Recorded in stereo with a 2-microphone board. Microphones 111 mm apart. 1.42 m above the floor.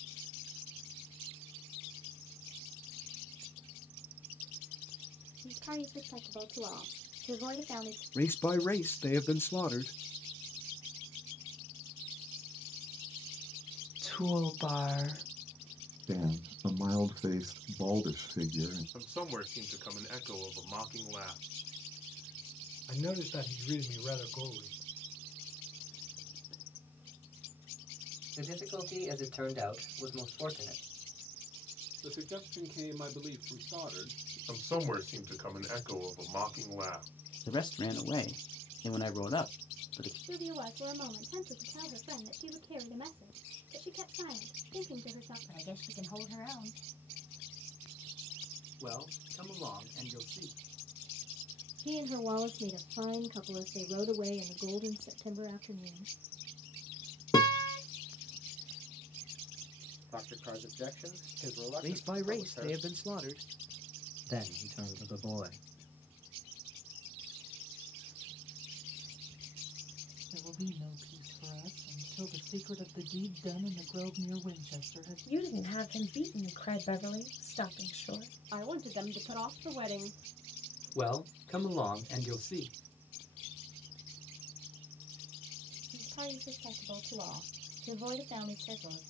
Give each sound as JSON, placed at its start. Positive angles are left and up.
{"t": 5.4, "sound": "a woman speaking", "side_deg": -20, "distance_m": 1.5}
{"t": 8.2, "sound": "a man speaking", "side_deg": 20, "distance_m": 0.5}
{"t": 14.0, "sound": "a woman speaking", "side_deg": 0, "distance_m": 1.0}
{"t": 16.1, "sound": "a man speaking", "side_deg": -35, "distance_m": 0.7}
{"t": 18.9, "sound": "a man speaking", "side_deg": -10, "distance_m": 1.3}
{"t": 22.9, "sound": "a man speaking", "side_deg": 20, "distance_m": 1.3}
{"t": 28.4, "sound": "a man speaking", "side_deg": -10, "distance_m": 2.0}
{"t": 32.0, "sound": "a man speaking", "side_deg": -50, "distance_m": 0.9}
{"t": 34.5, "sound": "a man speaking", "side_deg": -25, "distance_m": 1.8}
{"t": 37.5, "sound": "a man speaking", "side_deg": 45, "distance_m": 0.5}
{"t": 40.3, "sound": "a woman speaking", "side_deg": -50, "distance_m": 0.8}
{"t": 45.5, "sound": "a woman speaking", "side_deg": 20, "distance_m": 2.0}
{"t": 48.8, "sound": "a man speaking", "side_deg": -20, "distance_m": 1.5}
{"t": 51.9, "sound": "a woman speaking", "side_deg": -60, "distance_m": 0.6}
{"t": 57.3, "sound": "a guitar", "side_deg": 35, "distance_m": 0.8}
{"t": 60.1, "sound": "a man speaking", "side_deg": -25, "distance_m": 1.2}
{"t": 61.8, "sound": "a man speaking", "side_deg": -10, "distance_m": 0.6}
{"t": 64.3, "sound": "a man speaking", "side_deg": -15, "distance_m": 0.9}
{"t": 70.3, "sound": "a woman speaking", "side_deg": -40, "distance_m": 1.4}
{"t": 75.3, "sound": "a woman speaking", "side_deg": 75, "distance_m": 0.7}
{"t": 78.5, "sound": "a woman speaking", "side_deg": -55, "distance_m": 0.8}
{"t": 81.0, "sound": "a man speaking", "side_deg": 10, "distance_m": 1.1}
{"t": 85.9, "sound": "a woman speaking", "side_deg": -70, "distance_m": 1.1}